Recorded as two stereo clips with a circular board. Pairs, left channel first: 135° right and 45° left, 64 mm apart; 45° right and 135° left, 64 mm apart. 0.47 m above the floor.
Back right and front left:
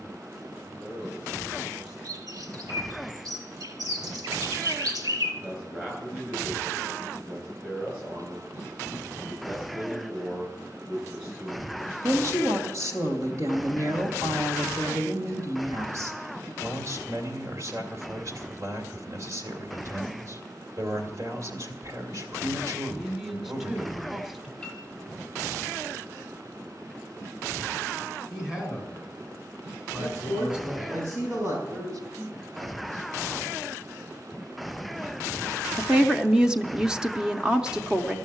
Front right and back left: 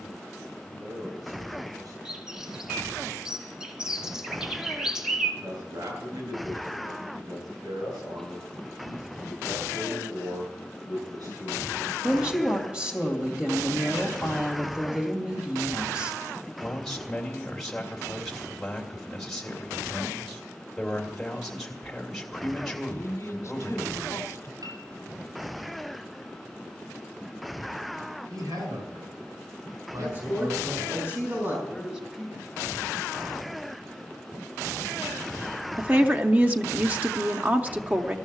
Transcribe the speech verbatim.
When she walked slowly down the narrow aisle of the little wooden house. Whilst many are sacrificed for lack of necessary repentance, there are thousands who perish prematurely over it. He had her. That's good. Let's see the luck. A favorite amusement used to be an obstacle race.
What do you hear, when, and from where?
0.6 s a man speaking: 130° left, 9 m
2.0 s a bird: 55° left, 1.6 m
5.4 s a man speaking: 130° left, 8 m
12.0 s a woman speaking: 60° left, 2.5 m
16.6 s a man speaking: 40° left, 2.5 m
22.9 s a woman speaking: 40° right, 1.3 m
24.6 s a piano: 140° left, 3.5 m
28.3 s a man speaking: 125° left, 4.5 m
30.0 s a man speaking: 95° left, 4.5 m
31.7 s a man speaking: 55° left, 3.5 m
35.8 s a woman speaking: 110° left, 0.7 m